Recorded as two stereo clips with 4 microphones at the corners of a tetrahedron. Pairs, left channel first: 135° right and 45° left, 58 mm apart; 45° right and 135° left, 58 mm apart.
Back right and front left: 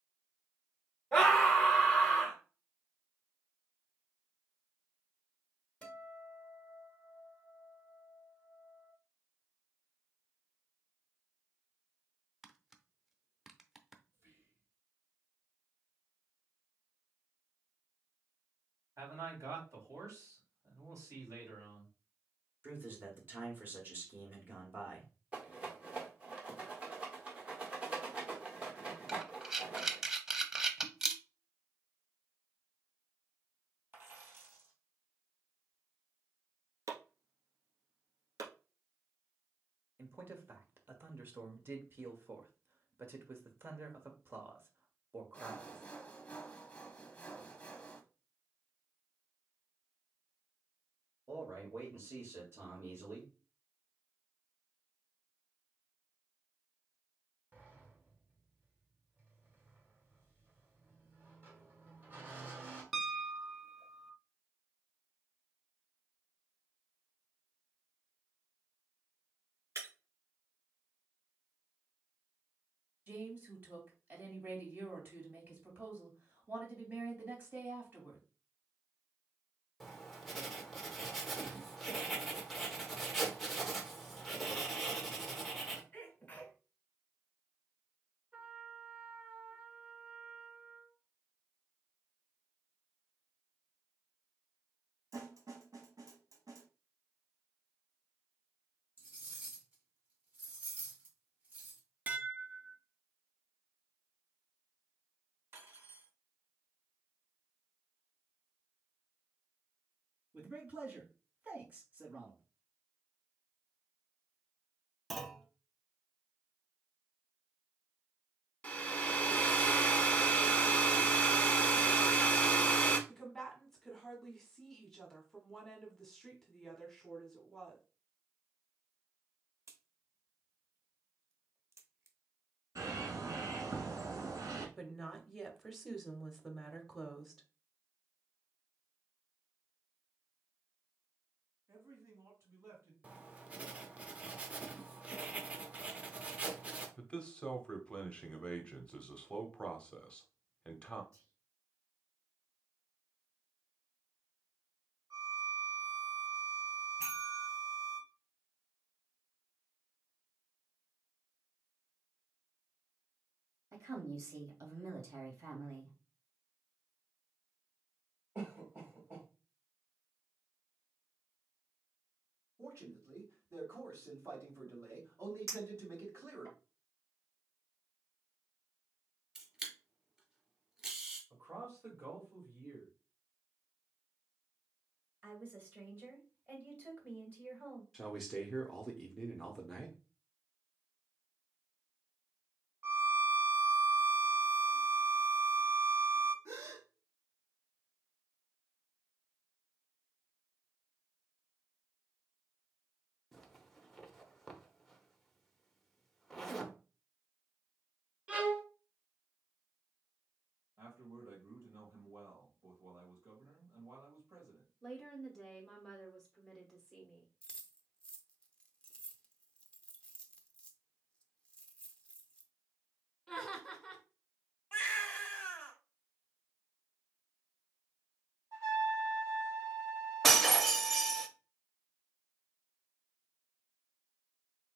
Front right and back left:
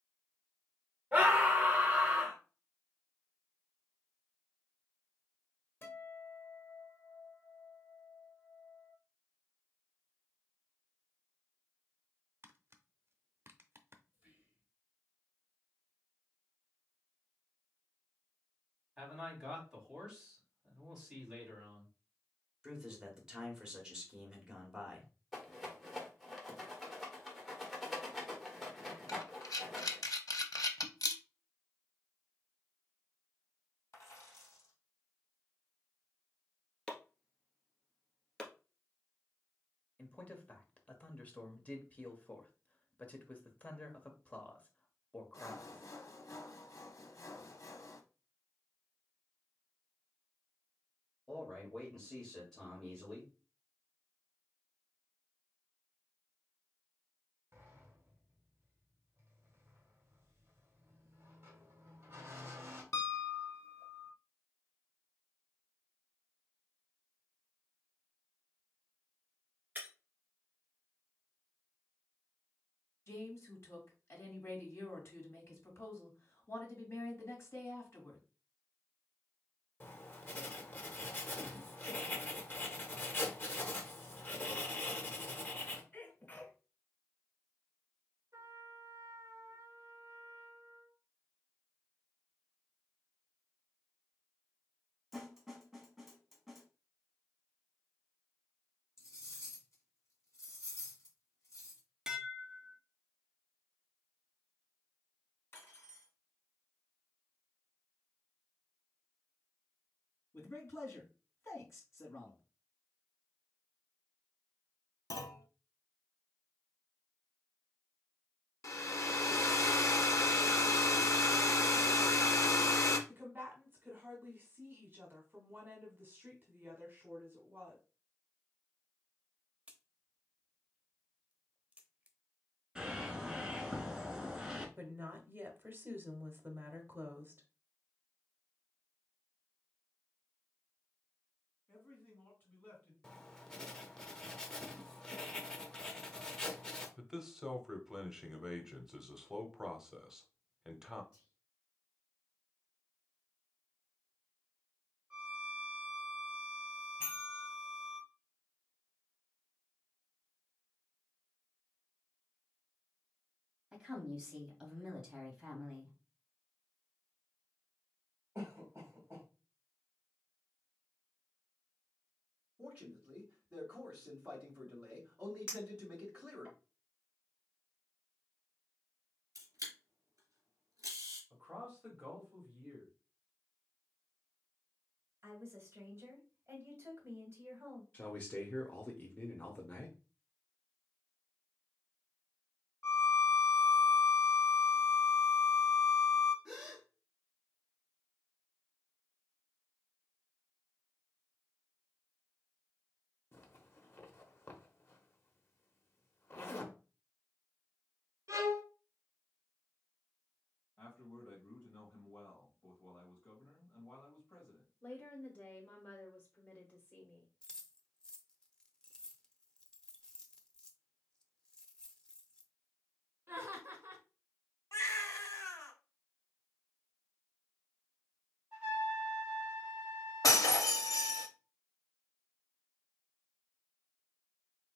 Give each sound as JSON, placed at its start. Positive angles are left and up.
{"t": 1.1, "sound": "a scream", "azimuth_deg": 145, "distance_m": 1.0}
{"t": 5.8, "sound": "a guitar", "azimuth_deg": -70, "distance_m": 1.3}
{"t": 12.4, "sound": "tapping", "azimuth_deg": 130, "distance_m": 0.6}
{"t": 14.1, "sound": "whispering", "azimuth_deg": 80, "distance_m": 1.7}
{"t": 19.0, "sound": "a man speaking", "azimuth_deg": 55, "distance_m": 3.5}
{"t": 22.6, "sound": "a man speaking", "azimuth_deg": 65, "distance_m": 1.7}
{"t": 25.3, "sound": "a rattle", "azimuth_deg": 45, "distance_m": 1.5}
{"t": 29.1, "sound": "breathing", "azimuth_deg": -35, "distance_m": 0.7}
{"t": 33.9, "sound": "a dropped coin", "azimuth_deg": -5, "distance_m": 3.0}
{"t": 36.9, "sound": "chopping", "azimuth_deg": 30, "distance_m": 1.4}
{"t": 40.0, "sound": "a man speaking", "azimuth_deg": 10, "distance_m": 1.1}
{"t": 45.3, "sound": "sawing", "azimuth_deg": -65, "distance_m": 0.8}
{"t": 51.3, "sound": "a man speaking", "azimuth_deg": 35, "distance_m": 1.9}
{"t": 57.5, "sound": "a sliding door", "azimuth_deg": 95, "distance_m": 1.8}
{"t": 62.9, "sound": "a piano", "azimuth_deg": -40, "distance_m": 0.8}
{"t": 69.8, "sound": "breaking glass", "azimuth_deg": 75, "distance_m": 2.5}
{"t": 73.1, "sound": "a woman speaking", "azimuth_deg": -5, "distance_m": 3.0}
{"t": 79.8, "sound": "writing", "azimuth_deg": -50, "distance_m": 1.3}
{"t": 85.9, "sound": "a sneeze", "azimuth_deg": -80, "distance_m": 1.8}
{"t": 88.3, "sound": "a trumpet", "azimuth_deg": 110, "distance_m": 1.1}
{"t": 95.1, "sound": "a snare drum", "azimuth_deg": 50, "distance_m": 1.2}
{"t": 99.0, "sound": "cutlery clinking", "azimuth_deg": -15, "distance_m": 2.0}
{"t": 102.1, "sound": "dishes clattering", "azimuth_deg": 65, "distance_m": 0.5}
{"t": 105.5, "sound": "cutlery clinking", "azimuth_deg": 5, "distance_m": 2.5}
{"t": 110.3, "sound": "a man speaking", "azimuth_deg": -10, "distance_m": 3.0}
{"t": 115.1, "sound": "a clunk", "azimuth_deg": -45, "distance_m": 0.7}
{"t": 118.6, "sound": "a hair dryer", "azimuth_deg": -70, "distance_m": 0.9}
{"t": 123.1, "sound": "a woman speaking", "azimuth_deg": 145, "distance_m": 1.1}
{"t": 129.7, "sound": "a crack", "azimuth_deg": 70, "distance_m": 0.8}
{"t": 132.8, "sound": "a bird", "azimuth_deg": 60, "distance_m": 1.2}
{"t": 134.8, "sound": "a woman speaking", "azimuth_deg": 130, "distance_m": 1.0}
{"t": 141.7, "sound": "a man speaking", "azimuth_deg": 15, "distance_m": 3.0}
{"t": 143.0, "sound": "writing", "azimuth_deg": 15, "distance_m": 0.8}
{"t": 147.0, "sound": "a man speaking", "azimuth_deg": -160, "distance_m": 0.9}
{"t": 151.1, "sound": "whispering", "azimuth_deg": 60, "distance_m": 3.5}
{"t": 155.1, "sound": "a violin", "azimuth_deg": 60, "distance_m": 3.5}
{"t": 157.0, "sound": "a bell", "azimuth_deg": 5, "distance_m": 1.4}
{"t": 163.7, "sound": "a woman speaking", "azimuth_deg": 60, "distance_m": 2.5}
{"t": 168.3, "sound": "a cough", "azimuth_deg": 90, "distance_m": 2.5}
{"t": 172.6, "sound": "a man speaking", "azimuth_deg": 70, "distance_m": 3.5}
{"t": 175.5, "sound": "a clink", "azimuth_deg": 65, "distance_m": 3.0}
{"t": 179.3, "sound": "a camera shutter", "azimuth_deg": 120, "distance_m": 2.5}
{"t": 181.3, "sound": "a man speaking", "azimuth_deg": 80, "distance_m": 2.0}
{"t": 185.2, "sound": "a woman speaking", "azimuth_deg": 95, "distance_m": 2.5}
{"t": 187.9, "sound": "a man speaking", "azimuth_deg": -45, "distance_m": 0.9}
{"t": 192.8, "sound": "a violin", "azimuth_deg": 0, "distance_m": 0.5}
{"t": 196.4, "sound": "a gasp", "azimuth_deg": 55, "distance_m": 1.1}
{"t": 203.3, "sound": "a zipper", "azimuth_deg": -50, "distance_m": 0.9}
{"t": 208.3, "sound": "a violin", "azimuth_deg": 115, "distance_m": 1.0}
{"t": 210.8, "sound": "a man speaking", "azimuth_deg": 15, "distance_m": 2.5}
{"t": 214.8, "sound": "a woman speaking", "azimuth_deg": -50, "distance_m": 1.0}
{"t": 217.4, "sound": "keys jangling", "azimuth_deg": -95, "distance_m": 0.6}
{"t": 223.3, "sound": "laughter", "azimuth_deg": 150, "distance_m": 1.1}
{"t": 224.7, "sound": "a baby crying", "azimuth_deg": -70, "distance_m": 1.2}
{"t": 228.5, "sound": "a trumpet", "azimuth_deg": 65, "distance_m": 3.5}
{"t": 230.2, "sound": "breaking glass", "azimuth_deg": -50, "distance_m": 0.7}